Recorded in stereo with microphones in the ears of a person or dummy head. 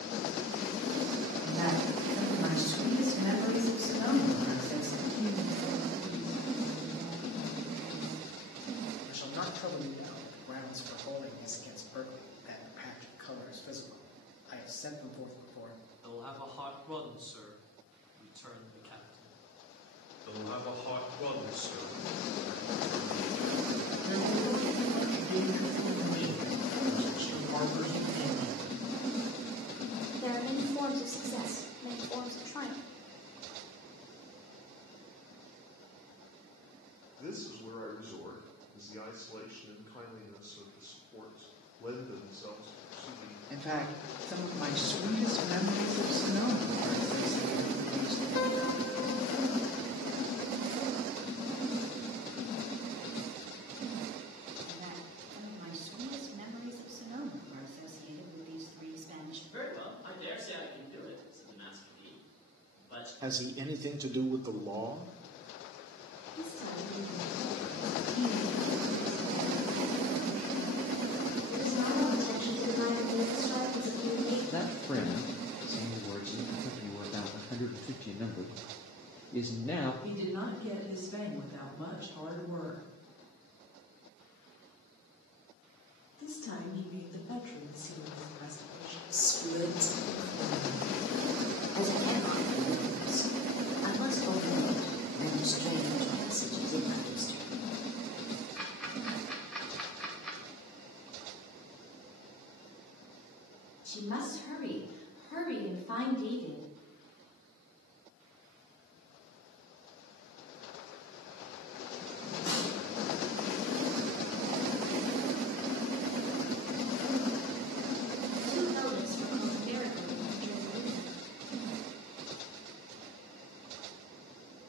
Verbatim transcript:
That my sweetest memories of Sedona are existing. I shall not trouble you now with the grounds for holding this against Berkeley. That patch of color is physical. I have sent them forth before. They'll have a hot run, sir, returned the captain. They'll have a hot run, sir. There are many forms of success, many forms of triumph. This is where I resort, as the isolation and kindliness of the supports lend themselves to proceeding. In fact, some of my sweetest memories of Sonoma are placed in these days. Has he anything to do with the law? That friend, some of the words in the company were about one hundred fifty in number, is now... He did not get his fame without much hard work. This time he made the veteran seal his resignation. Split. As a headline, I must overlook many strange passages in my history. She must hurry, hurry and find David.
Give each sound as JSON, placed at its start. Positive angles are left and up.
{"t": 1.4, "sound": "a woman speaking", "side_deg": 25, "distance_m": 3.0}
{"t": 5.0, "sound": "a woman speaking", "side_deg": 10, "distance_m": 3.0}
{"t": 9.1, "sound": "a man speaking", "side_deg": 55, "distance_m": 1.0}
{"t": 16.0, "sound": "a man speaking", "side_deg": 0, "distance_m": 1.3}
{"t": 20.2, "sound": "a man speaking", "side_deg": 70, "distance_m": 2.5}
{"t": 24.1, "sound": "a man speaking", "side_deg": 25, "distance_m": 3.0}
{"t": 30.2, "sound": "a woman speaking", "side_deg": 15, "distance_m": 0.9}
{"t": 37.2, "sound": "a man speaking", "side_deg": 15, "distance_m": 0.7}
{"t": 43.5, "sound": "a woman speaking", "side_deg": 0, "distance_m": 1.1}
{"t": 48.4, "sound": "a piano", "side_deg": 60, "distance_m": 0.6}
{"t": 54.7, "sound": "a woman speaking", "side_deg": -35, "distance_m": 1.2}
{"t": 59.5, "sound": "a man speaking", "side_deg": 30, "distance_m": 2.5}
{"t": 63.2, "sound": "a man speaking", "side_deg": -20, "distance_m": 0.6}
{"t": 66.3, "sound": "a woman speaking", "side_deg": 30, "distance_m": 1.0}
{"t": 68.0, "sound": "a woman speaking", "side_deg": 50, "distance_m": 2.5}
{"t": 71.5, "sound": "a woman speaking", "side_deg": 25, "distance_m": 3.0}
{"t": 74.5, "sound": "a man speaking", "side_deg": 15, "distance_m": 0.5}
{"t": 80.0, "sound": "a woman speaking", "side_deg": 10, "distance_m": 2.0}
{"t": 86.2, "sound": "a woman speaking", "side_deg": 60, "distance_m": 2.0}
{"t": 89.1, "sound": "a woman speaking", "side_deg": 65, "distance_m": 2.0}
{"t": 91.8, "sound": "a woman speaking", "side_deg": 20, "distance_m": 0.8}
{"t": 98.6, "sound": "ticking", "side_deg": 0, "distance_m": 0.8}
{"t": 103.8, "sound": "a woman speaking", "side_deg": 60, "distance_m": 3.0}
{"t": 112.5, "sound": "a snare drum", "side_deg": 50, "distance_m": 3.0}
{"t": 118.4, "sound": "a woman speaking", "side_deg": -35, "distance_m": 1.5}